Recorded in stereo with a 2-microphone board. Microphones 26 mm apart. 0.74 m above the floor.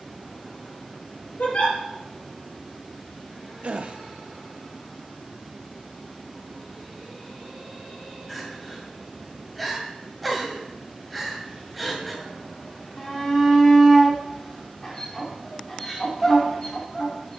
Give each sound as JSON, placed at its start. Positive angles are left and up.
{"t": 1.4, "sound": "a giggle", "side_deg": 70, "distance_m": 4.5}
{"t": 3.6, "sound": "a gasp", "side_deg": -60, "distance_m": 0.6}
{"t": 8.3, "sound": "crying", "side_deg": 5, "distance_m": 1.9}
{"t": 13.0, "sound": "a shout", "side_deg": 25, "distance_m": 2.0}